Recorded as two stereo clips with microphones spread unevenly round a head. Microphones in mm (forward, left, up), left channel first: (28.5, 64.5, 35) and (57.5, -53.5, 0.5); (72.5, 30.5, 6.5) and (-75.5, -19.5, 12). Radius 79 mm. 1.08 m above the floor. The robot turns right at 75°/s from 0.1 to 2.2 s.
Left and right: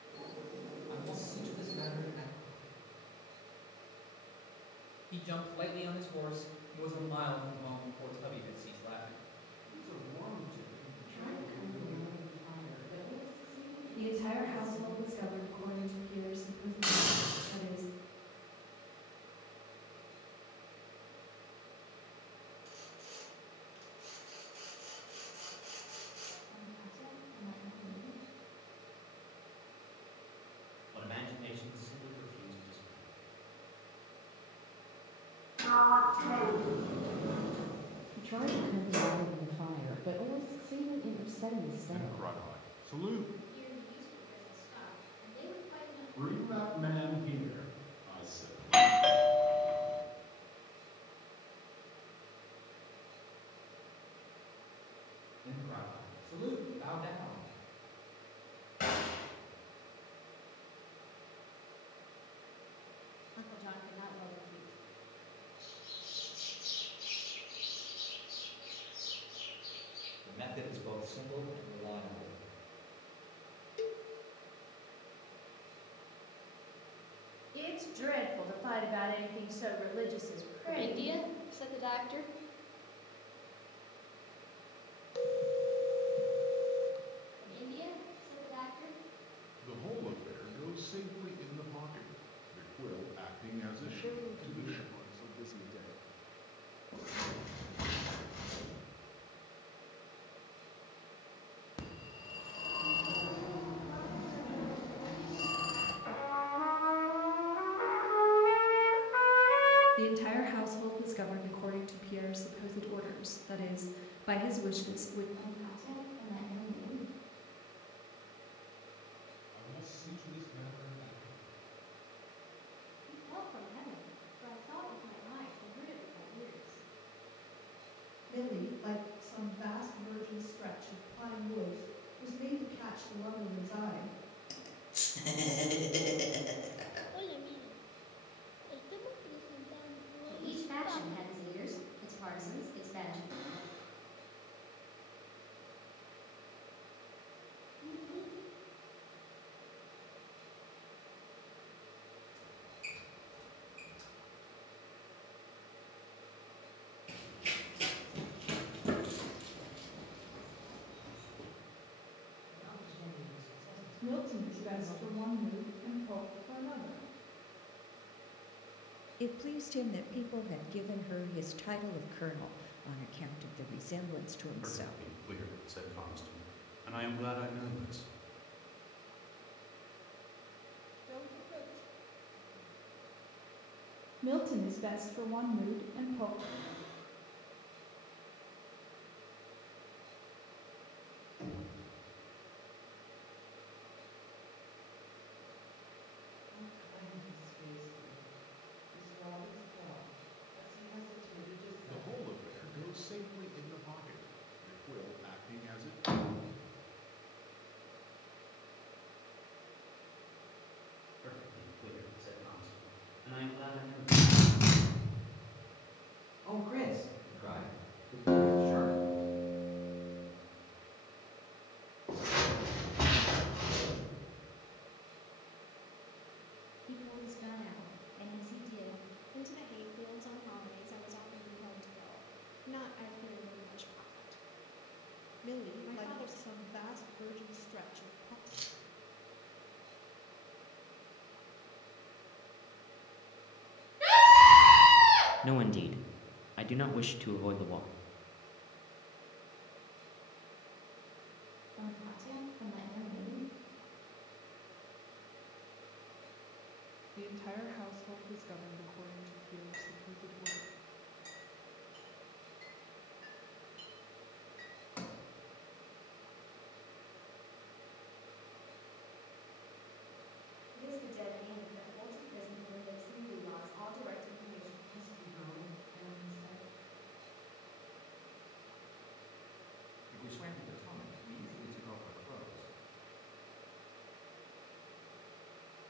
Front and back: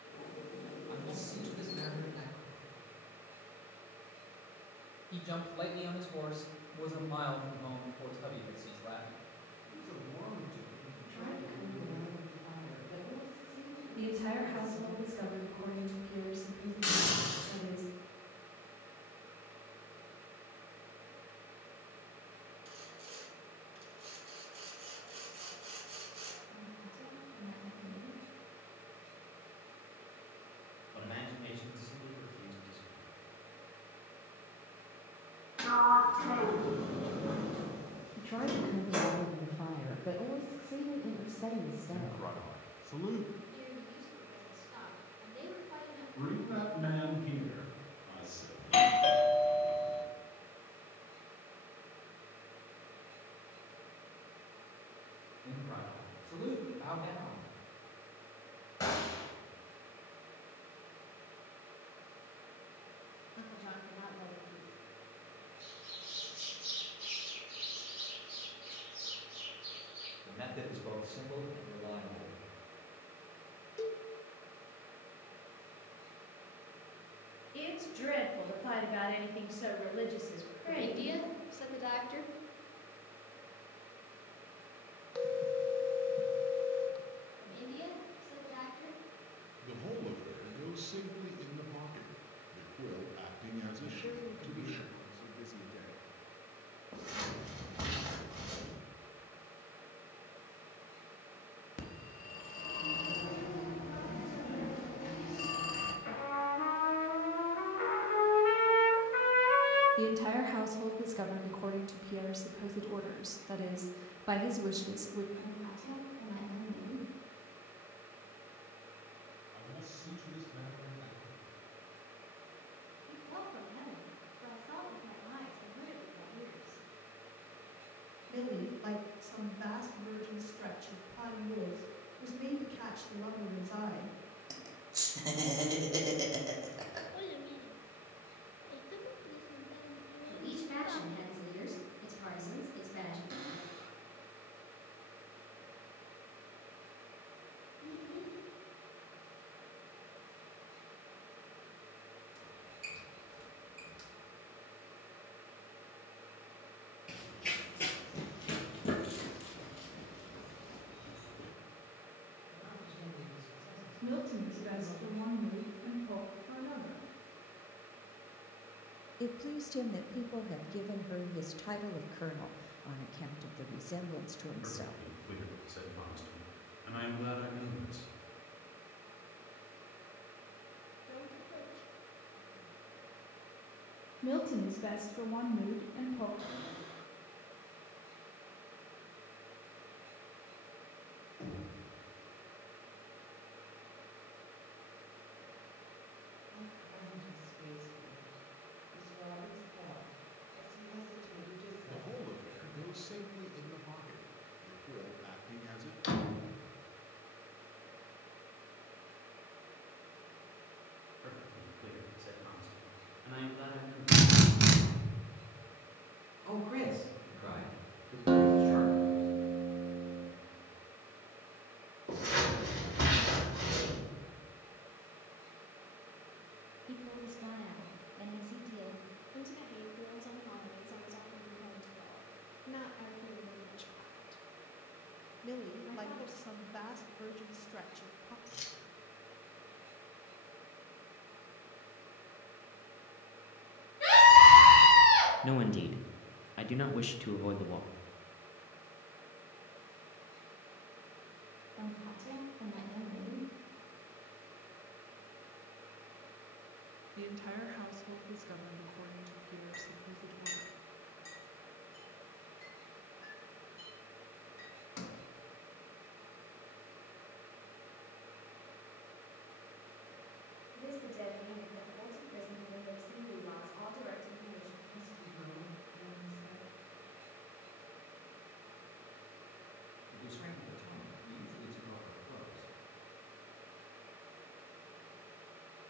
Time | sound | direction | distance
0.9 | a man speaking | 160° left | 2.0 m
5.1 | a man speaking | 90° left | 1.0 m
9.7 | a man speaking | 65° right | 1.7 m
11.0 | a woman speaking | 75° right | 2.5 m
14.0 | a woman speaking | 145° right | 2.5 m
16.8 | a hiss | 5° left | 2.5 m
22.6 | sawing | 125° right | 0.8 m
26.5 | a woman speaking | 170° left | 1.9 m
30.9 | a man speaking | 40° right | 1.6 m
35.6 | a sliding door | 80° right | 1.2 m
38.2 | a woman speaking | 55° right | 0.6 m
41.9 | a man speaking | 35° right | 0.7 m
43.5 | a woman speaking | 140° left | 1.5 m
46.1 | a man speaking | 25° right | 2.5 m
48.6 | a doorbell | 10° right | 0.6 m
55.4 | a man speaking | 55° right | 3 m
58.8 | a gunshot | 85° left | 1.1 m
63.4 | a woman speaking | 65° left | 0.7 m
65.6 | a bird | 120° left | 1.3 m
70.2 | a man speaking | 80° right | 1.4 m
73.8 | a cowbell | 90° left | 0.5 m
77.5 | a woman speaking | 25° right | 1.6 m
80.7 | a woman speaking | 50° left | 0.9 m
85.2 | a phone ringing | 105° left | 0.5 m
87.4 | a woman speaking | 30° right | 2.5 m
89.6 | a man speaking | 135° right | 0.7 m
93.8 | a man speaking | 45° left | 0.6 m
96.9 | scissors | 135° left | 1.6 m
101.8 | a phone ringing | 60° left | 0.7 m
106.0 | a trumpet | 45° left | 1.1 m
110.0 | a woman speaking | 130° left | 0.8 m
115.3 | a woman speaking | 145° right | 3 m
119.5 | a man speaking | 150° left | 2 m
123.1 | a woman speaking | 170° right | 1.1 m
128.3 | a woman speaking | 175° left | 2 m
134.5 | laughter | 135° left | 1.2 m
137.1 | a child speaking | 45° left | 0.6 m
140.3 | a woman speaking | 5° left | 2.5 m
143.3 | a cupboard door | 160° right | 0.7 m
147.8 | a child speaking | 25° left | 1.5 m
152.3 | a squeak | 125° right | 2.5 m
157.1 | running footsteps | 85° right | 1.2 m
162.5 | a man speaking | 65° right | 3 m
164.0 | a woman speaking | 140° right | 0.8 m
169.2 | a woman speaking | 80° left | 0.5 m
174.6 | a man speaking | 10° left | 1.4 m
181.1 | a woman speaking | 10° right | 1.0 m
184.2 | a woman speaking | 40° right | 0.6 m
186.4 | a cupboard door | 100° right | 1.5 m
191.4 | knocking | 60° right | 2.5 m
196.5 | a woman speaking | 105° right | 1.9 m
201.8 | a man speaking | 65° right | 0.7 m
206.0 | a door slam | 30° left | 0.9 m
211.2 | a man speaking | 150° right | 1.6 m
214.1 | a drill | straight behind | 0.7 m
216.4 | a man speaking | 150° right | 2 m
218.3 | a guitar | 155° left | 0.5 m
222.1 | scissors | 140° right | 3 m
226.9 | a woman speaking | 140° left | 1.0 m
229.3 | a woman speaking | 65° left | 0.7 m
235.4 | a woman speaking | 105° left | 0.7 m
238.5 | keys jangling | 30° right | 0.8 m
244.0 | a scream | straight ahead | 3 m
245.4 | a man speaking | 70° left | 0.5 m
251.8 | a woman speaking | 105° right | 1.5 m
257.2 | a woman speaking | 160° right | 0.6 m
259.7 | a clink | 55° right | 1.8 m
265.0 | a sliding door | 25° left | 0.7 m
270.8 | a woman speaking | 50° right | 2.5 m
274.9 | a woman speaking | 5° left | 3 m
280.1 | a man speaking | 25° left | 1.6 m